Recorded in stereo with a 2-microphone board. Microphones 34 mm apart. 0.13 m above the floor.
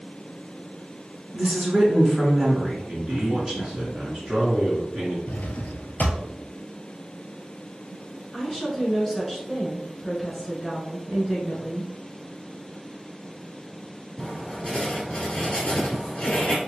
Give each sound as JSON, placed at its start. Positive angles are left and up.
{"t": 1.3, "sound": "a woman speaking", "side_deg": -20, "distance_m": 1.2}
{"t": 2.9, "sound": "a man speaking", "side_deg": -35, "distance_m": 1.7}
{"t": 5.3, "sound": "a drawer", "side_deg": 55, "distance_m": 0.7}
{"t": 8.3, "sound": "a woman speaking", "side_deg": 5, "distance_m": 1.2}
{"t": 14.2, "sound": "writing", "side_deg": 25, "distance_m": 1.6}